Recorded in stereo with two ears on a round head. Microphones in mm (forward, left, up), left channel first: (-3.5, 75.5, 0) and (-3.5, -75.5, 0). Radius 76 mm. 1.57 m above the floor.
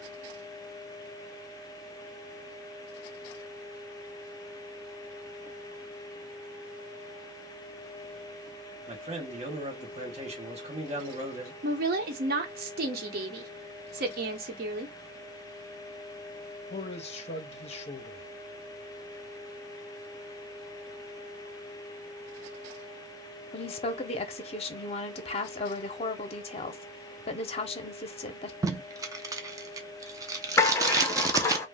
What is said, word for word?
My friend, the owner of the plantation, was coming down the road as... Marilla is not stingy, Davy, said Anne severely. Horace shrugged his shoulder. When he spoke of the execution, he wanted to pass over the horrible details, but Natasha insisted that...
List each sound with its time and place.
8.9 s a man speaking: 40° right (ahead or behind), 1.3 m
11.6 s a woman speaking: 60° right (ahead or behind), 0.9 m
16.7 s a man speaking: 40° left (ahead or behind), 0.8 m
23.5 s a woman speaking: 35° left (ahead or behind), 0.6 m
28.6 s tape being pulled: 20° right (ahead or behind), 0.5 m
30.6 s a rattle: 15° left (ahead or behind), 0.6 m